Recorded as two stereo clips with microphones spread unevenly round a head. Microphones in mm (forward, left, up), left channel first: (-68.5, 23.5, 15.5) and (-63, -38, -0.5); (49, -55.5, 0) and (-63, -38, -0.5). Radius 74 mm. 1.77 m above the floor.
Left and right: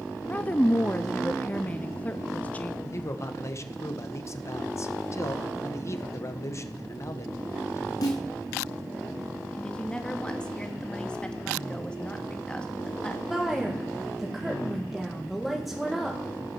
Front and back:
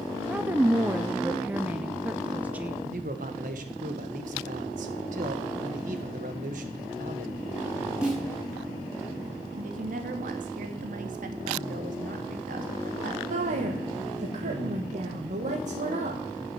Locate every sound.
0.3 s a woman speaking: 100° left, 0.5 m
2.9 s a man speaking: 130° left, 1.8 m
8.0 s a snare drum: 85° left, 5 m
9.5 s a woman speaking: 165° left, 2.5 m
13.3 s a woman speaking: straight behind, 2 m